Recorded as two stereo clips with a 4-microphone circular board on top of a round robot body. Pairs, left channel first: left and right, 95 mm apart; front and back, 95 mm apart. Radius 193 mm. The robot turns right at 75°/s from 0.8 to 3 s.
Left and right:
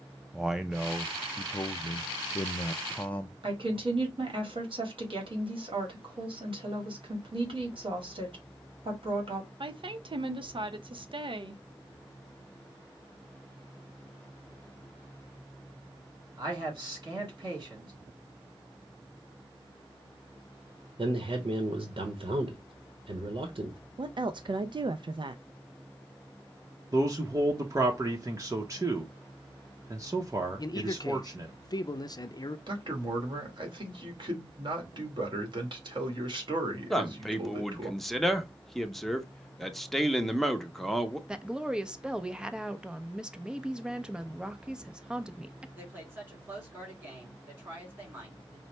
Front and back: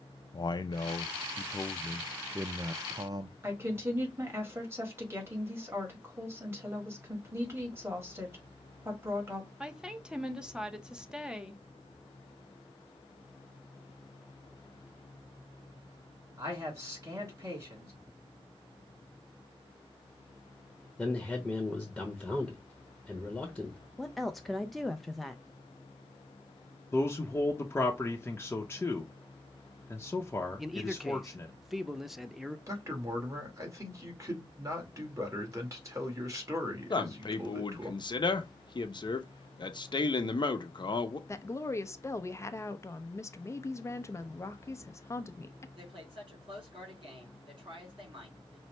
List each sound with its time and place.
0.3 s a man speaking: 5° right, 0.6 m; by 3.3 s 160° left, 0.6 m
3.4 s a woman speaking: 115° right, 1.7 m
9.6 s a woman speaking: 100° right, 0.9 m
16.4 s a man speaking: 125° right, 3 m
21.0 s a man speaking: 85° right, 1.1 m
24.0 s a woman speaking: 90° right, 0.5 m
26.9 s a man speaking: 50° right, 1.0 m
30.6 s a man speaking: 95° left, 0.8 m
32.7 s a man speaking: 125° right, 1.6 m
36.9 s a man speaking: 5° left, 0.9 m
41.3 s a woman speaking: 15° right, 0.8 m
45.8 s a woman speaking: 155° right, 3 m